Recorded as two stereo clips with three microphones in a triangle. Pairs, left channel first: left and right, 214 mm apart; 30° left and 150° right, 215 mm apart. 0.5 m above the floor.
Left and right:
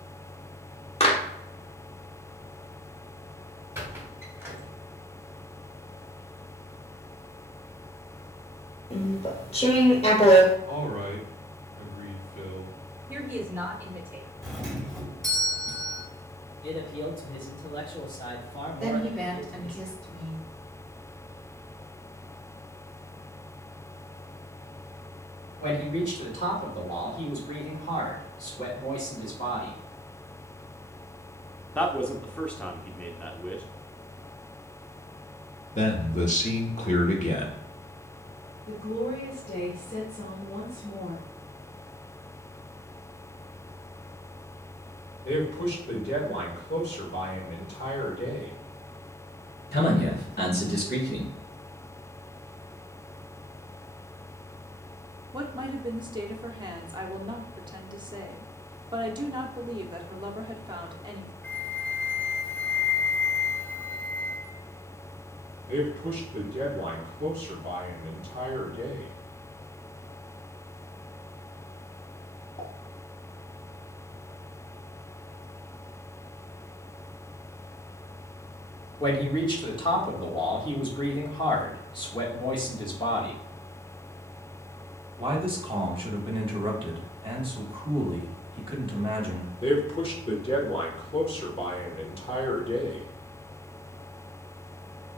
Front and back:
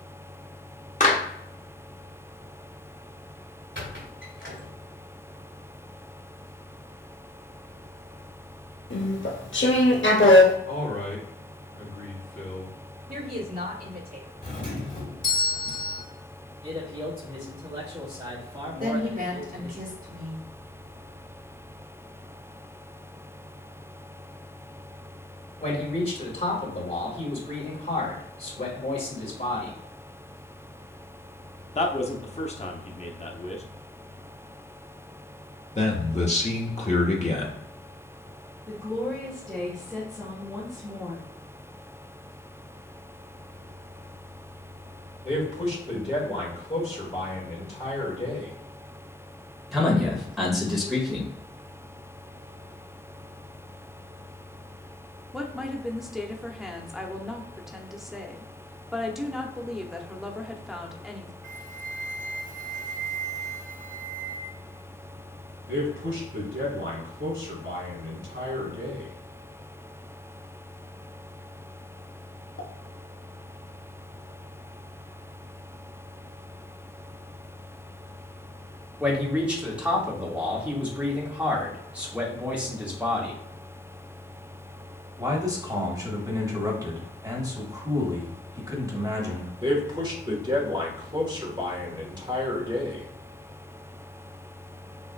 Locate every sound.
1.0 s a clap: 45° left, 1.1 m
3.8 s a squeak: 170° right, 2.0 m
8.9 s chewing: 35° left, 0.7 m
10.7 s a man speaking: 60° left, 1.9 m
13.1 s a woman speaking: 170° right, 1.6 m
14.4 s a doorbell: straight ahead, 2.5 m
16.6 s a man speaking: 150° left, 1.8 m
18.8 s a woman speaking: 175° left, 2.5 m
25.6 s a man speaking: 60° left, 2.5 m
31.8 s a man speaking: 10° left, 0.7 m
35.8 s a man speaking: 65° left, 1.0 m
38.7 s a woman speaking: 120° left, 1.4 m
45.2 s a man speaking: 80° left, 1.7 m
49.7 s a man speaking: 120° left, 1.7 m
55.3 s a woman speaking: 65° right, 0.8 m
61.4 s a flute: 170° left, 0.6 m
65.7 s a man speaking: 150° right, 2.0 m
72.6 s a pop: 30° left, 1.4 m
79.0 s a man speaking: 135° left, 1.3 m
85.2 s a man speaking: 100° right, 1.2 m
89.6 s a man speaking: 145° left, 1.3 m